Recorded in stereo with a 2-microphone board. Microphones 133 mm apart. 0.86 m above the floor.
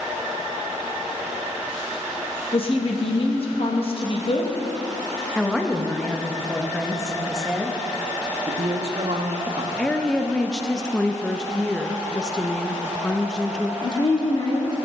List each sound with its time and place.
2.5 s a woman speaking: 45° left (ahead or behind), 1.0 m
5.3 s a woman speaking: 5° left (ahead or behind), 0.8 m
8.5 s a woman speaking: 50° right (ahead or behind), 0.9 m
9.8 s a woman speaking: 5° left (ahead or behind), 0.5 m
13.8 s a woman speaking: 35° left (ahead or behind), 1.5 m